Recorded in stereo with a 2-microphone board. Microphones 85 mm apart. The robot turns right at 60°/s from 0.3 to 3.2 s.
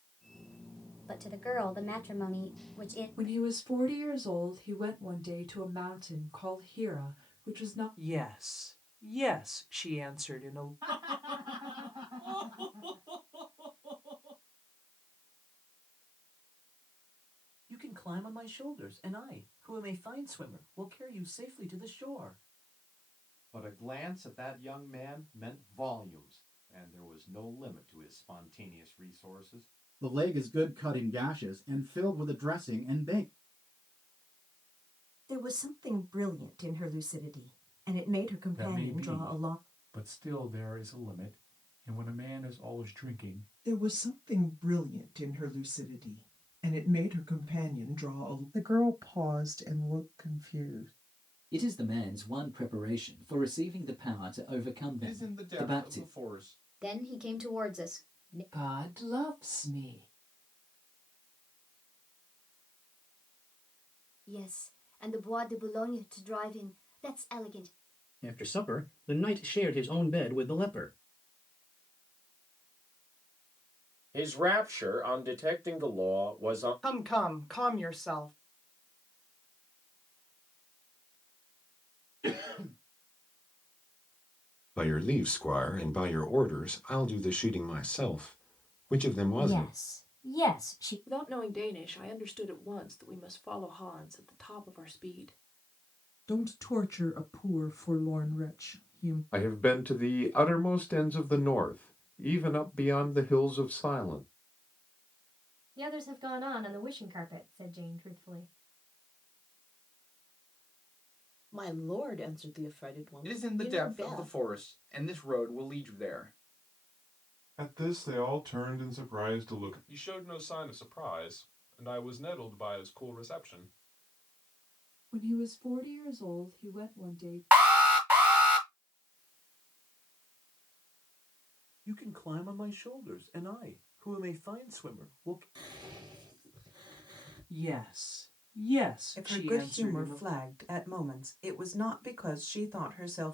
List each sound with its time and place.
1.1 s a woman speaking: centre (ahead or behind), 1.3 m; by 3.1 s 25° left (ahead or behind), 1.3 m
3.2 s a woman speaking: 55° right (ahead or behind), 2.5 m
8.0 s a woman speaking: 5° right (ahead or behind), 0.9 m
10.8 s laughter: 50° right (ahead or behind), 3.5 m
17.7 s a man speaking: 30° right (ahead or behind), 2 m
23.5 s a man speaking: centre (ahead or behind), 1.8 m
30.0 s a man speaking: 35° right (ahead or behind), 3 m
35.3 s a woman speaking: 50° right (ahead or behind), 2.5 m
38.6 s a man speaking: 35° right (ahead or behind), 2.5 m
43.6 s a woman speaking: 60° right (ahead or behind), 3 m
48.5 s a woman speaking: 45° right (ahead or behind), 1.4 m
51.5 s a man speaking: 50° right (ahead or behind), 2 m
55.0 s a man speaking: 45° right (ahead or behind), 2.5 m
56.8 s a woman speaking: 10° right (ahead or behind), 1.4 m
58.5 s a woman speaking: 30° right (ahead or behind), 1.8 m
64.3 s a woman speaking: 10° left (ahead or behind), 1.1 m
68.2 s a man speaking: 15° left (ahead or behind), 0.9 m
74.1 s a man speaking: 35° right (ahead or behind), 1.7 m
76.8 s a woman speaking: centre (ahead or behind), 1.3 m
82.2 s a cough: 45° right (ahead or behind), 3.5 m
84.8 s a man speaking: 15° left (ahead or behind), 1.2 m
89.4 s a woman speaking: 45° left (ahead or behind), 1.6 m
91.1 s a woman speaking: 5° left (ahead or behind), 1.1 m
96.3 s a woman speaking: 35° left (ahead or behind), 1.5 m
99.3 s a man speaking: 15° left (ahead or behind), 0.9 m
105.8 s a woman speaking: 60° right (ahead or behind), 1.9 m
111.5 s a woman speaking: centre (ahead or behind), 1.3 m
113.2 s a man speaking: 10° left (ahead or behind), 1.1 m
117.6 s a man speaking: 50° right (ahead or behind), 1.8 m
119.9 s a man speaking: 10° left (ahead or behind), 1.6 m
125.1 s a woman speaking: 55° right (ahead or behind), 2 m
127.5 s an alarm: 20° right (ahead or behind), 1.6 m
131.9 s a man speaking: 30° right (ahead or behind), 1.0 m
135.6 s whispering: 50° right (ahead or behind), 2.5 m
137.5 s a woman speaking: 55° right (ahead or behind), 3.5 m
139.2 s a woman speaking: 25° right (ahead or behind), 1.8 m